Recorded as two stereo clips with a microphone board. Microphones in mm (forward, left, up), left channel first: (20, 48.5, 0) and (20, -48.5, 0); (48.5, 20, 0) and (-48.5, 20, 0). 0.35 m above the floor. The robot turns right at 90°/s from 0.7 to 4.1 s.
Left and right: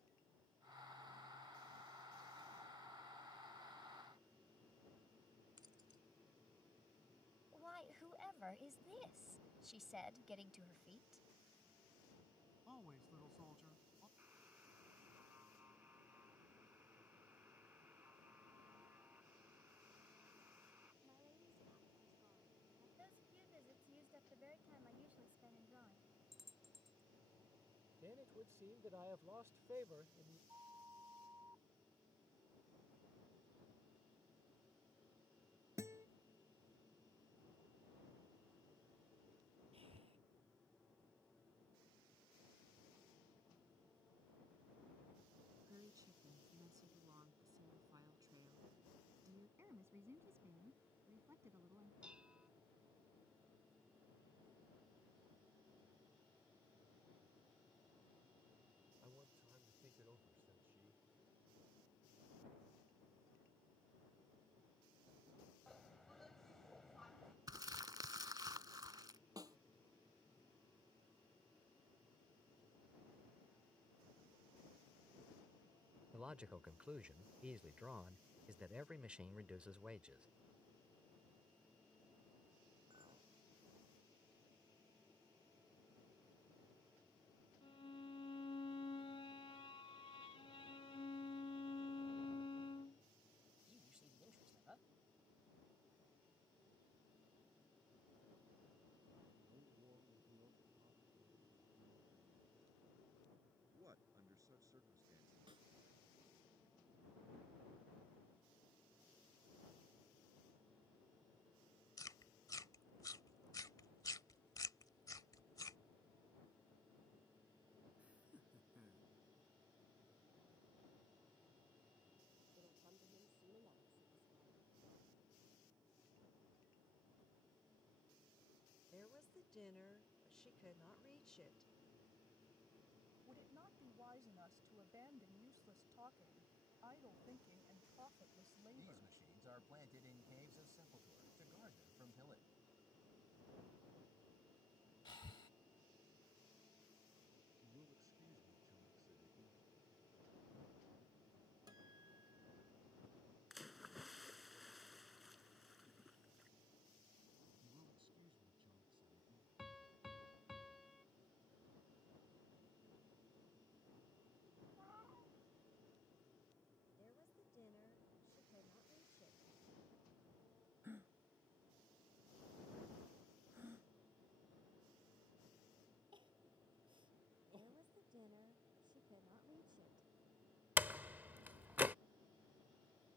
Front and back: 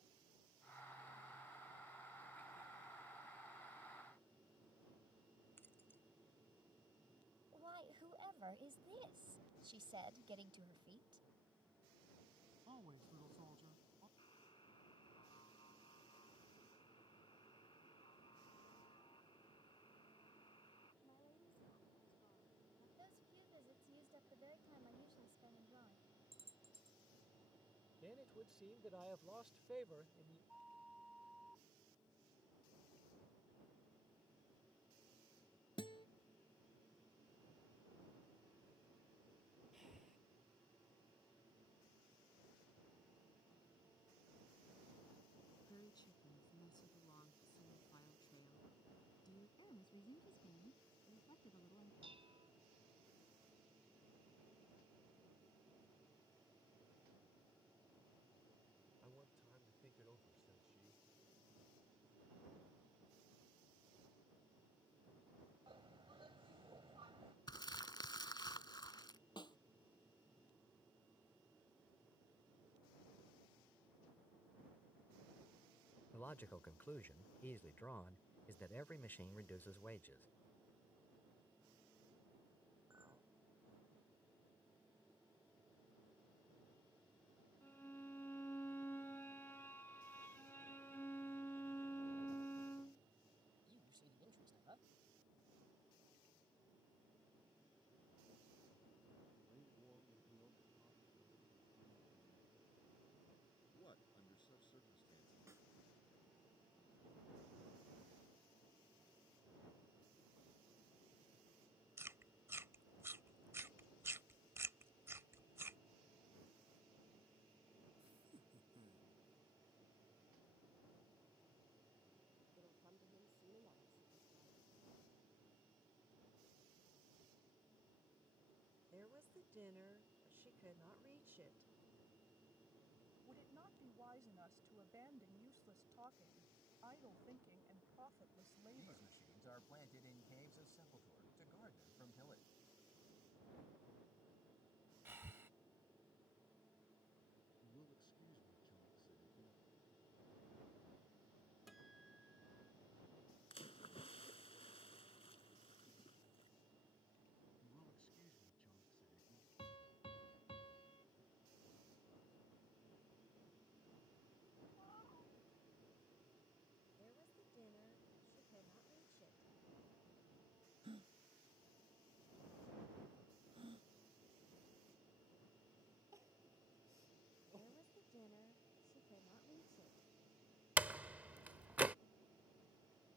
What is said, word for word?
Why, whoever is this? She said, getting to her feet. Always, little soldier. Those few visits used up the very time I usually spend in drawing. Then it would seem that I have lost favor in the... Prairie chickens nestled along the single-file trail. Aramis resumed his game and reflected a little on thought. I want time to think it over, said she. The logical conclusion, easily drawn, is that every machine reduces wages. What, under such circumstances? It'll come to him soon enough, There was the dinner, but she could not reach it. Would it not be wise in us to abandon useless talking, idle thinking, and profitless labor? These machines are planted in caves of Sepultur to guard them from pillage. You will excuse me, Count Sidney. You will excuse me, Count Sidney. There was the dinner. She could not reach it. There was the dinner. She could not reach it.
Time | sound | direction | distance
5.6 | keys jangling | 60° right | ?
7.5 | a woman speaking | 175° right | ?
12.7 | a man speaking | 175° right | ?
14.2 | a buzzer | 20° right | ?
21.0 | a woman speaking | 30° right | ?
23.0 | a woman speaking | 160° right | ?
26.3 | a bell | 175° right | ?
28.0 | a man speaking | 100° right | ?
30.5 | a flute | 85° right | ?
35.8 | a guitar | 30° right | ?
39.7 | breathing | 95° right | ?
45.7 | a woman speaking | 40° right | ?
49.6 | a woman speaking | 30° right | ?
52.0 | dishes clattering | 170° right | ?
59.0 | a man speaking | 105° right | ?
65.7 | a bird | 175° left | ?
67.5 | crumpling | 40° right | ?
69.4 | a snare drum | 40° right | ?
76.1 | a man speaking | 30° right | ?
82.9 | a clink | 120° right | ?
87.6 | a violin | 70° left | ?
93.7 | a man speaking | 170° right | ?
99.4 | a man speaking | 95° right | ?
103.7 | a man speaking | 35° right | ?
105.5 | a snare drum | 120° right | ?
112.0 | chewing | 125° left | ?
118.0 | laughter | 165° right | ?
122.6 | a woman speaking | 125° right | ?
128.9 | a woman speaking | 165° left | ?
133.2 | a woman speaking | 135° right | ?
138.8 | a man speaking | 45° right | ?
145.1 | breathing | 115° left | ?
147.6 | a man speaking | 40° right | ?
151.7 | a guitar | 90° right | ?
153.5 | a splash | straight ahead | ?
157.6 | a man speaking | 75° right | ?
159.6 | a piano | straight ahead | ?
164.8 | a cat meowing | 25° right | ?
167.0 | a woman speaking | 50° left | ?
170.8 | a gasp | 155° right | ?
176.1 | crying | 120° right | ?
177.6 | a woman speaking | 50° right | ?
180.8 | a door slam | 130° right | ?